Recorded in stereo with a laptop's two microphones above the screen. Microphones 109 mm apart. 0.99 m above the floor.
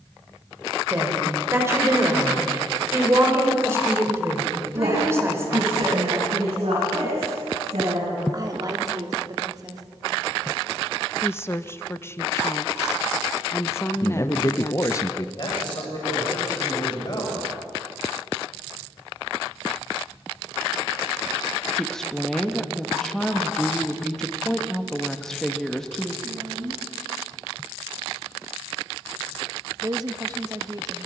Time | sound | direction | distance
0.9 | a woman speaking | 25° right (ahead or behind) | 4.5 m
4.7 | a woman speaking | 65° right (ahead or behind) | 8.5 m
8.3 | a woman speaking | 35° right (ahead or behind) | 3 m
11.2 | a woman speaking | 20° left (ahead or behind) | 0.6 m
14.0 | a man speaking | 30° left (ahead or behind) | 0.7 m
15.4 | a man speaking | 45° left (ahead or behind) | 6 m
21.7 | a woman speaking | 5° left (ahead or behind) | 1.7 m
26.2 | a woman speaking | 45° right (ahead or behind) | 2 m
29.8 | a woman speaking | 35° right (ahead or behind) | 1.1 m